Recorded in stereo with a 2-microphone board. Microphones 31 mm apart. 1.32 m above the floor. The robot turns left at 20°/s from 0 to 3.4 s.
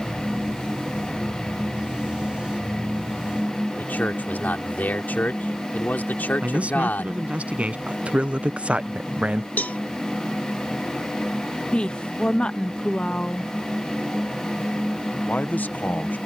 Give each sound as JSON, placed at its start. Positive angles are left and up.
{"t": 3.8, "sound": "a man speaking", "side_deg": 75}
{"t": 6.4, "sound": "a man speaking", "side_deg": -45}
{"t": 7.9, "sound": "a man speaking", "side_deg": -45}
{"t": 9.6, "sound": "a cowbell", "side_deg": 70}
{"t": 11.7, "sound": "a woman speaking", "side_deg": 35}
{"t": 15.2, "sound": "a man speaking", "side_deg": 65}